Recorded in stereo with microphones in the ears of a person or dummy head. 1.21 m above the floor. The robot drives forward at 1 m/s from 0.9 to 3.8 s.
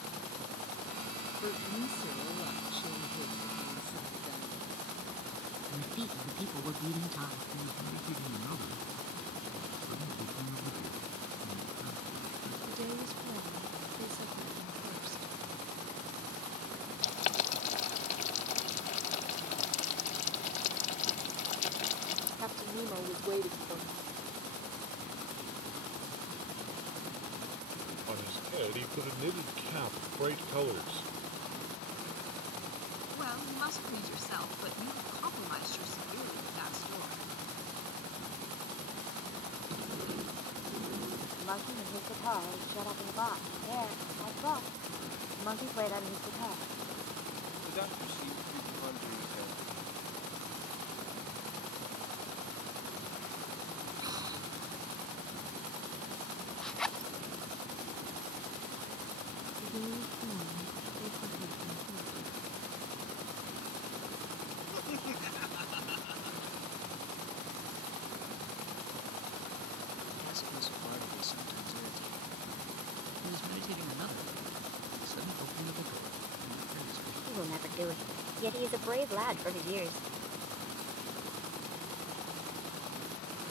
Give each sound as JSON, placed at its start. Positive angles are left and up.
{"t": 1.4, "sound": "a woman speaking", "side_deg": 35}
{"t": 5.7, "sound": "a man speaking", "side_deg": -5}
{"t": 7.5, "sound": "a man speaking", "side_deg": 80}
{"t": 12.7, "sound": "a woman speaking", "side_deg": -50}
{"t": 17.0, "sound": "boiling", "side_deg": 40}
{"t": 22.4, "sound": "a woman speaking", "side_deg": -15}
{"t": 28.1, "sound": "a man speaking", "side_deg": -40}
{"t": 33.1, "sound": "a woman speaking", "side_deg": 80}
{"t": 39.7, "sound": "a sliding door", "side_deg": -30}
{"t": 41.4, "sound": "a woman speaking", "side_deg": 20}
{"t": 47.7, "sound": "a man speaking", "side_deg": 55}
{"t": 54.0, "sound": "an explosion", "side_deg": -20}
{"t": 56.6, "sound": "a zipper", "side_deg": 10}
{"t": 59.6, "sound": "a woman speaking", "side_deg": 15}
{"t": 64.7, "sound": "laughter", "side_deg": 85}
{"t": 70.2, "sound": "a man speaking", "side_deg": 60}
{"t": 73.2, "sound": "a man speaking", "side_deg": -70}
{"t": 77.3, "sound": "a woman speaking", "side_deg": -10}